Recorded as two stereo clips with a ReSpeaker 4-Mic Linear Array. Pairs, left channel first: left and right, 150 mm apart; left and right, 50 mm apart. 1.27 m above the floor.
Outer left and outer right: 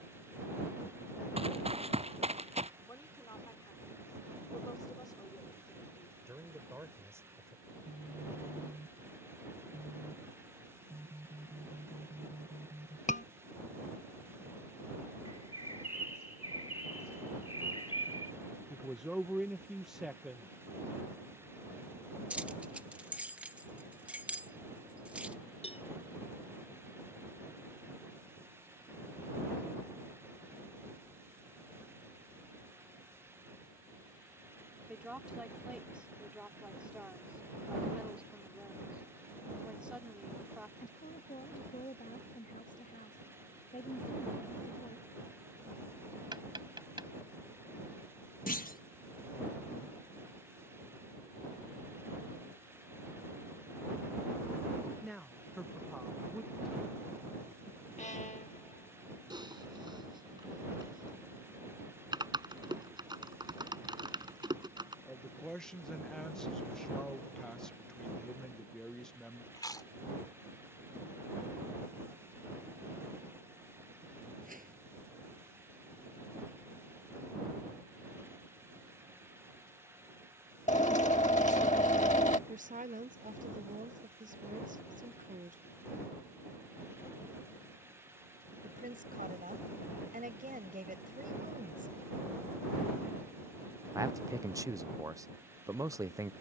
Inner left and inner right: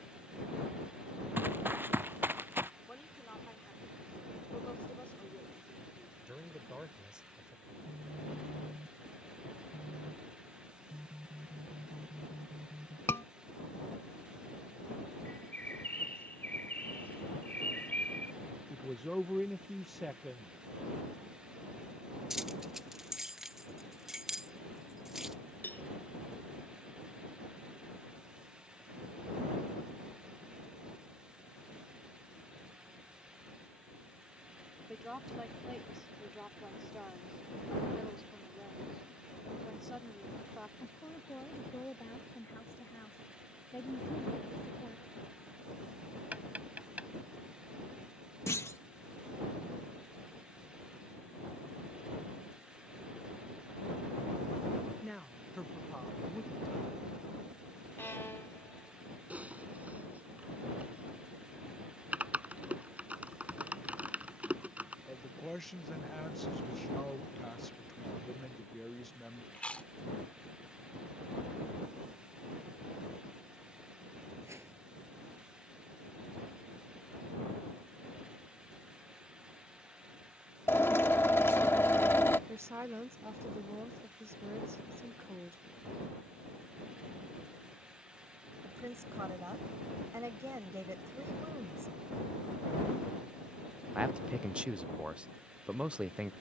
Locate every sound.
1.4 s running footsteps: 45° right (ahead or behind); by 2.7 s 50° right (ahead or behind)
2.9 s a woman speaking: 30° left (ahead or behind)
6.2 s a man speaking: 20° right (ahead or behind)
7.7 s a phone buzzing: 15° right (ahead or behind)
13.1 s a scream: 60° left (ahead or behind)
15.2 s a bird: 40° left (ahead or behind)
18.7 s a man speaking: 5° right (ahead or behind)
22.3 s keys jangling: 10° right (ahead or behind)
25.6 s a cowbell: 45° left (ahead or behind)
34.9 s a woman speaking: 5° right (ahead or behind)
40.8 s a woman speaking: 65° left (ahead or behind)
46.3 s tapping: 35° right (ahead or behind)
48.5 s a clunk: 85° left
55.0 s a woman speaking: centre (ahead or behind)
58.0 s a violin: 55° left (ahead or behind)
59.3 s typing on a keyboard: 30° right (ahead or behind)
65.0 s a man speaking: 5° left (ahead or behind)
69.5 s chewing: 25° left (ahead or behind)
74.4 s a whoosh: 75° right (ahead or behind)
80.7 s a drill: 60° left (ahead or behind)
82.5 s a woman speaking: 65° right (ahead or behind)
88.6 s a woman speaking: 75° right (ahead or behind)
94.0 s a man speaking: 25° right (ahead or behind)